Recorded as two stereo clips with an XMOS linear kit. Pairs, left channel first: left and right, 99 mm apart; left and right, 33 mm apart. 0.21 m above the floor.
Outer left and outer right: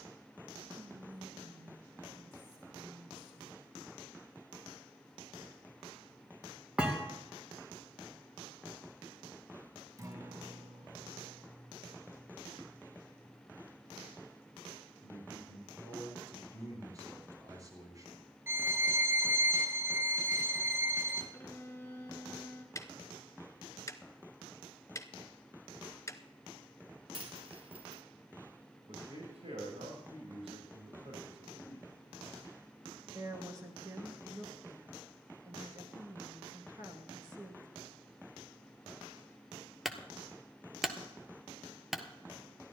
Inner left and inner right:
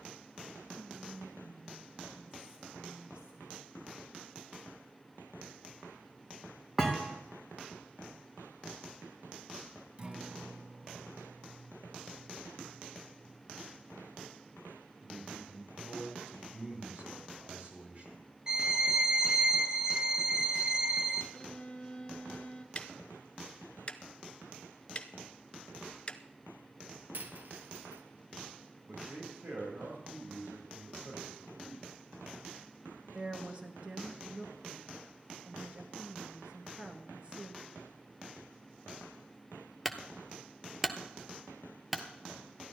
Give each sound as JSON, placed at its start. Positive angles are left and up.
{"t": 0.7, "sound": "whispering", "side_deg": -40, "distance_m": 1.6}
{"t": 6.8, "sound": "a thud", "side_deg": -10, "distance_m": 2.5}
{"t": 10.0, "sound": "a guitar", "side_deg": -30, "distance_m": 1.5}
{"t": 15.0, "sound": "a man speaking", "side_deg": -35, "distance_m": 6.0}
{"t": 18.5, "sound": "a violin", "side_deg": -25, "distance_m": 1.3}
{"t": 21.3, "sound": "a violin", "side_deg": 20, "distance_m": 1.3}
{"t": 22.8, "sound": "ticking", "side_deg": 30, "distance_m": 0.8}
{"t": 27.1, "sound": "a dropped coin", "side_deg": -70, "distance_m": 1.6}
{"t": 28.9, "sound": "a man speaking", "side_deg": -80, "distance_m": 8.0}
{"t": 33.1, "sound": "a woman speaking", "side_deg": -35, "distance_m": 2.5}
{"t": 39.9, "sound": "a clunk", "side_deg": 0, "distance_m": 1.1}